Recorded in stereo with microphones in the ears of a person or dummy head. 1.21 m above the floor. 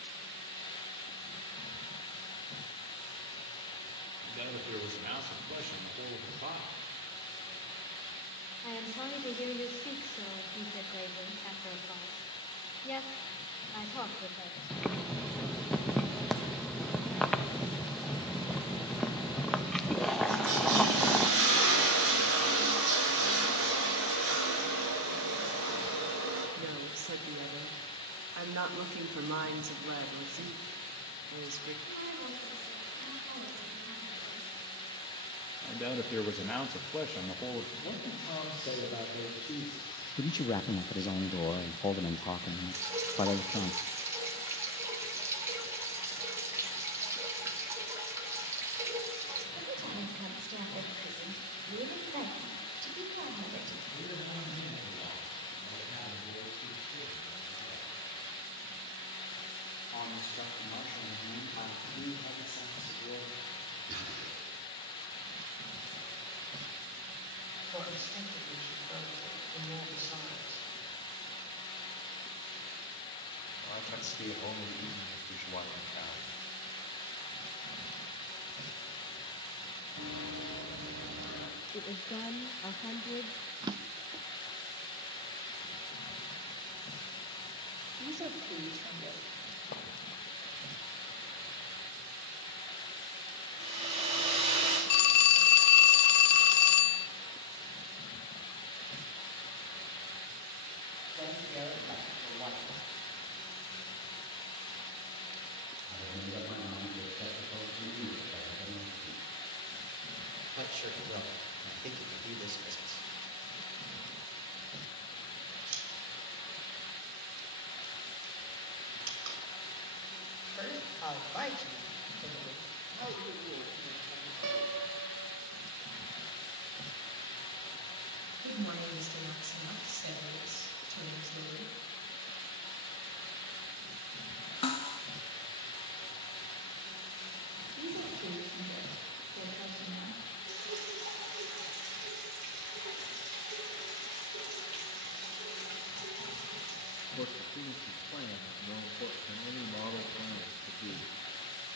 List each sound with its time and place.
4.2 s a man speaking: 45° right (ahead or behind), 4 m
8.6 s a woman speaking: 10° left (ahead or behind), 3 m
14.7 s boiling: centre (ahead or behind), 0.7 m
20.3 s a toilet flushing: 80° right, 5.5 m
26.6 s a woman speaking: 70° right (ahead or behind), 2 m
31.8 s a woman speaking: 85° right, 6.5 m
35.6 s a man speaking: centre (ahead or behind), 1.3 m
37.8 s a man speaking: 20° left (ahead or behind), 3 m
40.2 s a man speaking: 25° left (ahead or behind), 0.5 m
42.7 s dripping: 15° right (ahead or behind), 1.9 m
49.5 s a woman speaking: 45° right (ahead or behind), 4 m
53.9 s a man speaking: 35° left (ahead or behind), 8 m
59.9 s a man speaking: 40° left (ahead or behind), 3.5 m
63.9 s whispering: 70° right (ahead or behind), 9 m
67.7 s a woman speaking: 10° right (ahead or behind), 8 m
73.6 s a man speaking: 35° left (ahead or behind), 2.5 m
80.0 s running footsteps: 65° right (ahead or behind), 3.5 m; by 81.5 s 70° right (ahead or behind), 4.5 m
81.7 s a woman speaking: 15° left (ahead or behind), 0.9 m
83.6 s a drawer: 25° right (ahead or behind), 0.6 m
88.0 s a woman speaking: 20° right (ahead or behind), 3 m
89.7 s a splash: 40° left (ahead or behind), 1.8 m
93.6 s a hair dryer: 30° right (ahead or behind), 3 m
94.9 s a phone ringing: 50° left (ahead or behind), 0.5 m
101.2 s a man speaking: 5° right (ahead or behind), 8 m
105.9 s a man speaking: 15° right (ahead or behind), 7.5 m
110.6 s a man speaking: 45° right (ahead or behind), 4 m
115.7 s a pop: 90° right, 3 m
120.6 s a man speaking: centre (ahead or behind), 4.5 m
122.9 s a man speaking: 45° right (ahead or behind), 2.5 m
124.4 s a piano: 65° right (ahead or behind), 1.4 m
128.4 s a woman speaking: 80° right, 5.5 m
134.6 s cutlery clinking: 25° left (ahead or behind), 0.9 m
137.8 s a woman speaking: 55° right (ahead or behind), 4 m
140.5 s dripping: 55° right (ahead or behind), 3 m
147.2 s a man speaking: 35° left (ahead or behind), 1.9 m